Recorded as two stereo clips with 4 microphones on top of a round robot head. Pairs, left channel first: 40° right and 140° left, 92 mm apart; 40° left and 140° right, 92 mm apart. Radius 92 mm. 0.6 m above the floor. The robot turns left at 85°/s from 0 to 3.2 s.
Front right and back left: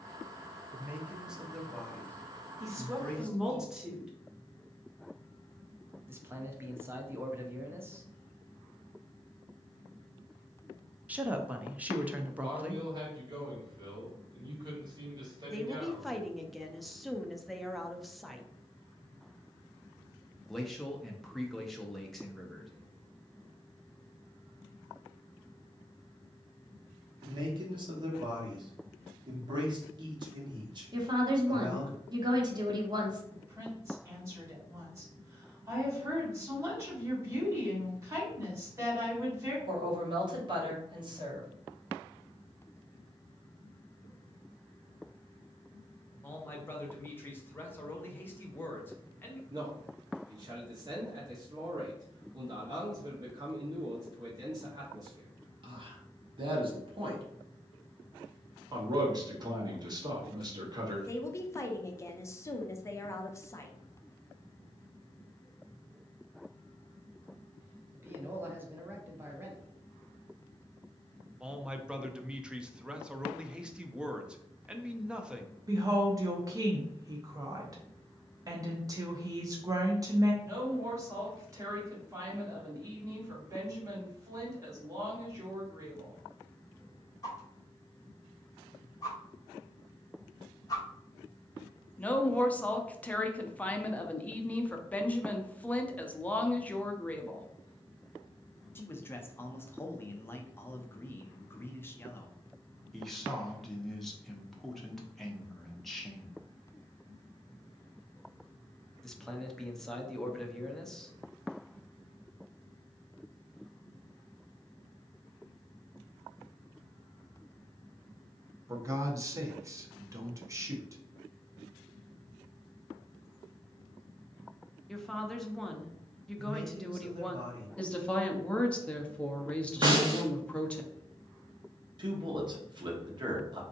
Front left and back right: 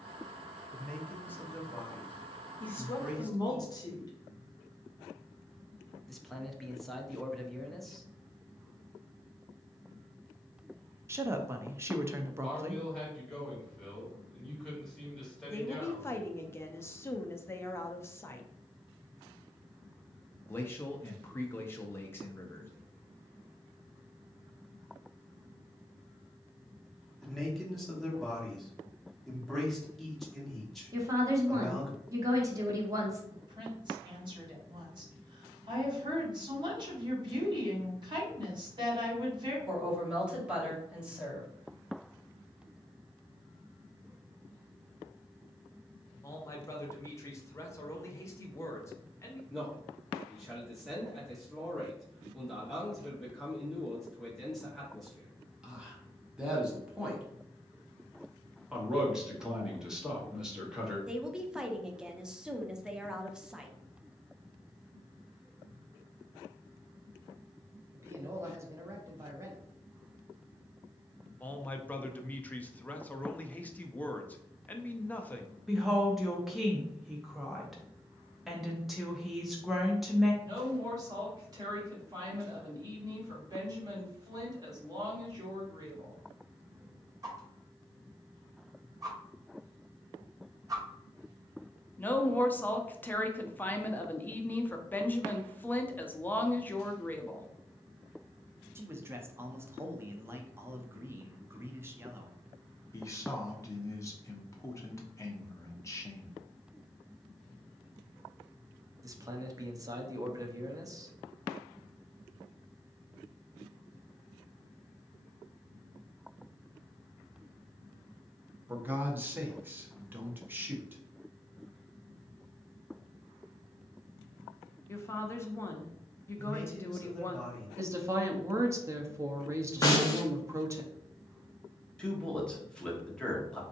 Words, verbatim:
The makings of the body. He swept the multitude. This planet be inside the orbit of Uranus? Shut up, Bunny, she returned abruptly. Bonneville had you going, Phil, and you couldn't seem to steady They will down. be fighting again as soon as they are out of sight. Glacial and pre-glacial lakes and rivers. The nakedness of their bodies embraced each in each. Your father's one. Around. You're going to do what he wants. The prince answered at once. I have heard so much of your beauty and kindness that I would very... Pour over melted butter and serve. All my brother Dimitri's threats are only hasty words, and... No, we shall descend at a slow rate, and our lungs will become inured to a denser atmosphere. Ah, that is the point. On Rogue's declining to stop, Mister Cutter. They will be fighting again as soon as they are out of sight. Pianola has been erected by Rennie. All my brother Dimitri's threats are only hasty words, and mean nothing. Behold your king, he cried, and until he is grown to make no more solitary confinement of an evening for Benjamin Flint as long as you're agreeable. No more solitary confinement of an evening for Benjamin Flint as long as you're agreeable. She was dressed almost wholly in light olive green, greenish yellow. He sobbed in his impotent anger and shame. This planet be inside the orbit of Uranus? For God's sakes, don't shoot. Your father's one. You're going to do what he wants. His defiant words, therefore, raised a storm of protest. Two bullets flipped the dirt up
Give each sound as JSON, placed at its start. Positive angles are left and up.
{"t": 0.7, "sound": "a man speaking", "azimuth_deg": 120, "distance_m": 0.8}
{"t": 2.6, "sound": "a woman speaking", "azimuth_deg": 110, "distance_m": 1.2}
{"t": 6.1, "sound": "a man speaking", "azimuth_deg": 125, "distance_m": 0.7}
{"t": 11.1, "sound": "a woman speaking", "azimuth_deg": -165, "distance_m": 0.6}
{"t": 12.4, "sound": "a man speaking", "azimuth_deg": 125, "distance_m": 1.9}
{"t": 15.5, "sound": "a woman speaking", "azimuth_deg": 50, "distance_m": 0.6}
{"t": 20.5, "sound": "a man speaking", "azimuth_deg": 45, "distance_m": 0.6}
{"t": 27.2, "sound": "a man speaking", "azimuth_deg": 125, "distance_m": 1.3}
{"t": 30.9, "sound": "a woman speaking", "azimuth_deg": 170, "distance_m": 1.1}
{"t": 33.3, "sound": "a woman speaking", "azimuth_deg": -165, "distance_m": 1.8}
{"t": 39.7, "sound": "a woman speaking", "azimuth_deg": 145, "distance_m": 1.6}
{"t": 46.2, "sound": "a man speaking", "azimuth_deg": 10, "distance_m": 0.9}
{"t": 49.5, "sound": "a man speaking", "azimuth_deg": 130, "distance_m": 1.2}
{"t": 55.6, "sound": "a man speaking", "azimuth_deg": 140, "distance_m": 1.1}
{"t": 58.7, "sound": "a man speaking", "azimuth_deg": 140, "distance_m": 1.3}
{"t": 61.1, "sound": "a woman speaking", "azimuth_deg": -65, "distance_m": 0.7}
{"t": 67.9, "sound": "a man speaking", "azimuth_deg": -175, "distance_m": 1.0}
{"t": 71.4, "sound": "a man speaking", "azimuth_deg": 75, "distance_m": 0.5}
{"t": 75.7, "sound": "a woman speaking", "azimuth_deg": 135, "distance_m": 0.7}
{"t": 80.4, "sound": "a woman speaking", "azimuth_deg": -175, "distance_m": 1.8}
{"t": 87.2, "sound": "a whoosh", "azimuth_deg": -90, "distance_m": 1.0}
{"t": 92.0, "sound": "a woman speaking", "azimuth_deg": 5, "distance_m": 0.6}
{"t": 98.8, "sound": "a man speaking", "azimuth_deg": -90, "distance_m": 0.7}
{"t": 102.9, "sound": "a man speaking", "azimuth_deg": 45, "distance_m": 0.7}
{"t": 109.0, "sound": "a man speaking", "azimuth_deg": -125, "distance_m": 0.7}
{"t": 118.7, "sound": "a man speaking", "azimuth_deg": 165, "distance_m": 0.8}
{"t": 124.9, "sound": "a woman speaking", "azimuth_deg": 40, "distance_m": 0.7}
{"t": 126.4, "sound": "a man speaking", "azimuth_deg": 125, "distance_m": 1.7}
{"t": 127.8, "sound": "a woman speaking", "azimuth_deg": -110, "distance_m": 0.7}
{"t": 129.8, "sound": "a snare drum", "azimuth_deg": 95, "distance_m": 0.8}
{"t": 132.0, "sound": "a man speaking", "azimuth_deg": 120, "distance_m": 1.1}